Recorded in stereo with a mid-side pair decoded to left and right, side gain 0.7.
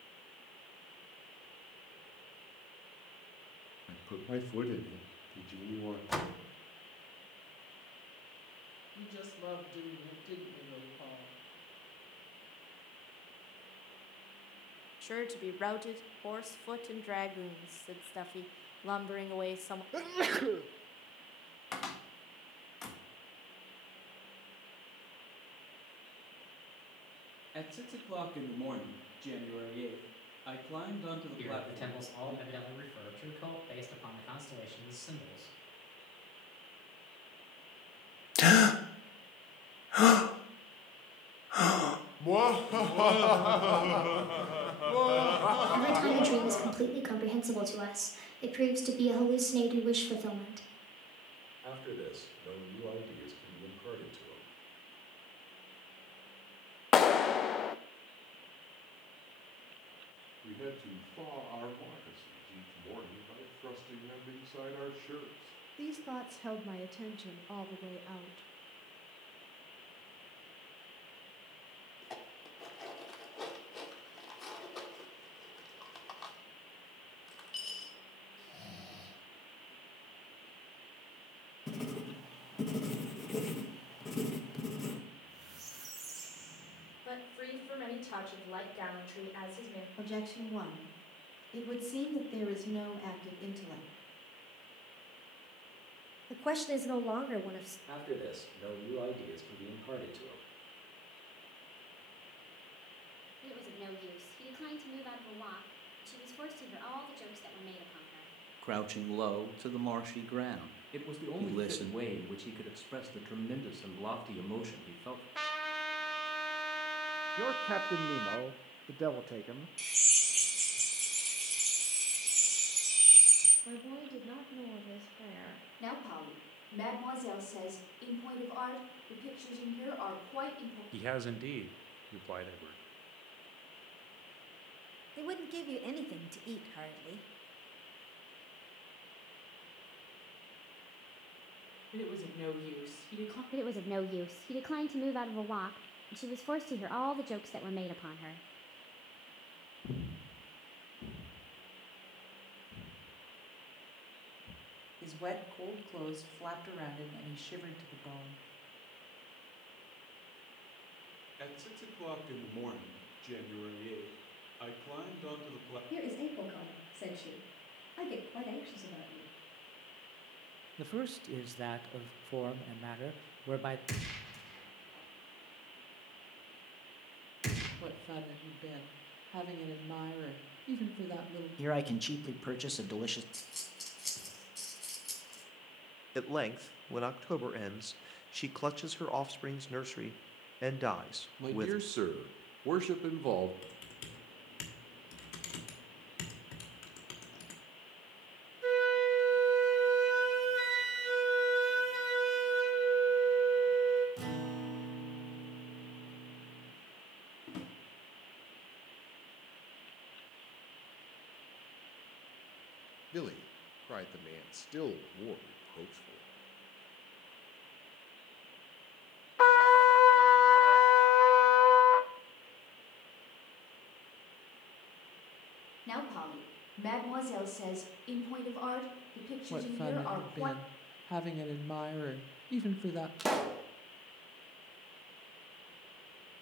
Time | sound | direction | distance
3.9 | a man speaking | 60° left | 0.9 m
6.1 | a door slam | 5° left | 1.2 m
8.9 | a woman speaking | 65° left | 2.5 m
15.0 | a woman speaking | 45° left | 0.9 m
19.9 | a sneeze | 25° right | 0.5 m
21.7 | a cupboard door | 35° left | 1.6 m
27.5 | a man speaking | straight ahead | 2 m
31.4 | a man speaking | 30° left | 2.5 m
38.4 | a gasp | 55° left | 1.0 m
42.2 | laughter | 45° left | 1.2 m
45.7 | a woman speaking | 25° right | 3 m
51.6 | a man speaking | 40° right | 4 m
56.9 | a clap | 35° left | 0.6 m
60.4 | a man speaking | 30° right | 2.5 m
65.8 | a woman speaking | 15° right | 0.9 m
72.0 | dishes clattering | 25° left | 1.7 m
78.4 | snoring | 45° left | 4.5 m
81.7 | writing | 20° left | 1.4 m
85.1 | a squeak | 30° right | 3.5 m
87.0 | a woman speaking | 70° left | 3.5 m
90.0 | a woman speaking | 30° left | 3.5 m
96.3 | a woman speaking | straight ahead | 1.2 m
97.9 | a man speaking | 30° right | 3 m
103.4 | a woman speaking | straight ahead | 3 m
108.6 | a man speaking | 60° right | 0.9 m
110.9 | a man speaking | 10° right | 1.3 m
115.3 | a trumpet | 5° right | 1.2 m
117.4 | a man speaking | 30° right | 0.5 m
119.8 | a drill | 10° right | 2.5 m
123.7 | a woman speaking | 35° right | 1.3 m
125.8 | a woman speaking | 60° left | 2.5 m
130.9 | a man speaking | 55° right | 0.7 m
135.2 | a woman speaking | 40° right | 1.1 m
141.9 | a woman speaking | 40° left | 4 m
143.5 | a woman speaking | straight ahead | 0.5 m
149.8 | breathing | 60° left | 1.1 m
155.0 | a woman speaking | 10° left | 2 m
161.4 | a man speaking | 10° right | 3 m
165.9 | a woman speaking | 45° left | 2 m
170.8 | a man speaking | 50° right | 0.7 m
173.9 | a gunshot | 10° right | 3 m
177.8 | a woman speaking | 55° right | 1.4 m
181.6 | a man speaking | 5° left | 1.0 m
183.3 | a dropped coin | 10° left | 3 m
186.2 | a man speaking | straight ahead | 0.6 m
191.4 | a man speaking | 60° right | 1.0 m
193.6 | typing on a keyboard | 65° left | 1.3 m
198.6 | a flute | 35° right | 2.5 m
204.2 | a guitar | 20° right | 2.5 m
207.5 | a drawer | 55° left | 1.4 m
213.1 | a man speaking | 45° left | 0.7 m
219.4 | a trumpet | 60° left | 0.6 m
225.9 | a woman speaking | 45° left | 2.5 m
229.5 | a woman speaking | 5° left | 0.9 m
233.2 | a pop | 10° right | 1.2 m